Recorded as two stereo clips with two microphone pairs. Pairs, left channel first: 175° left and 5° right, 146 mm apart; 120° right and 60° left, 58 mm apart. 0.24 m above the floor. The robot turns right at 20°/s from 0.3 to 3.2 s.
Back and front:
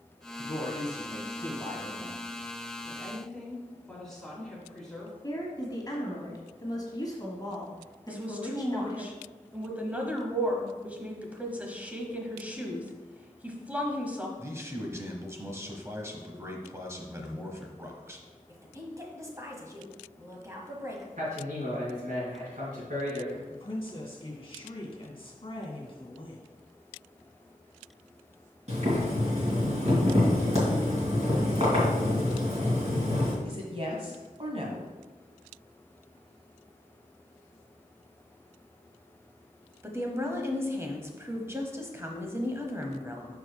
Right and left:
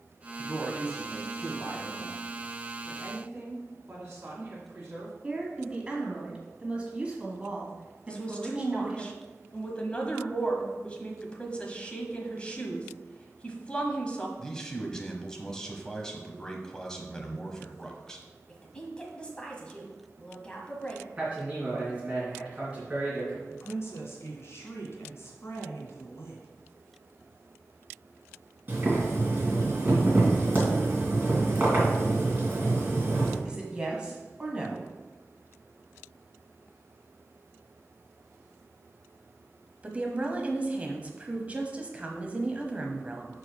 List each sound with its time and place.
0.4 s a man speaking: 155° right, 1.2 m; by 2.2 s 120° right, 1.2 m
2.9 s a woman speaking: 80° left, 1.7 m; by 5.1 s 90° left, 1.7 m
5.2 s a woman speaking: 125° left, 1.7 m
8.1 s a woman speaking: 75° right, 1.1 m
14.4 s a man speaking: 55° right, 1.0 m
18.5 s a woman speaking: 60° right, 1.4 m
21.2 s a man speaking: 5° right, 2.5 m
23.5 s a woman speaking: 140° right, 2 m
28.7 s boiling: 15° left, 2.5 m
33.5 s a woman speaking: 5° right, 1.6 m
39.8 s a woman speaking: 35° left, 1.0 m